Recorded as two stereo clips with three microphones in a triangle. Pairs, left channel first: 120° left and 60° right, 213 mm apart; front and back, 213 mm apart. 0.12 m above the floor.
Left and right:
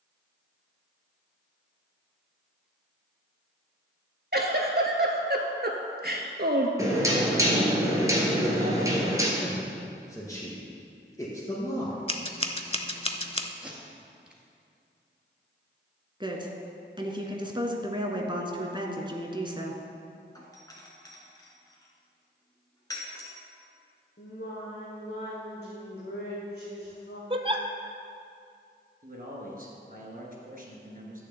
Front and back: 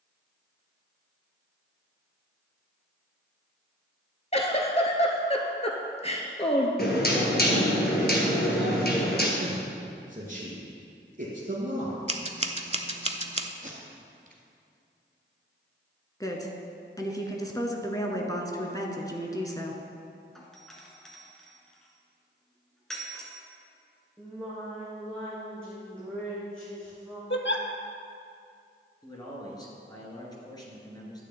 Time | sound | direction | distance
4.3 | a giggle | 50° right | 1.0 m
6.8 | knocking | 10° left | 1.9 m
9.4 | a man speaking | 175° right | 2 m
12.1 | scissors | 155° left | 0.6 m
13.6 | tape being pulled | 145° right | 1.7 m
16.2 | a woman speaking | 45° right | 1.1 m
20.4 | a doorbell | 85° left | 1.7 m
24.2 | singing | 85° left | 3.5 m
27.3 | a giggle | 5° left | 0.8 m
29.0 | a man speaking | 60° right | 2 m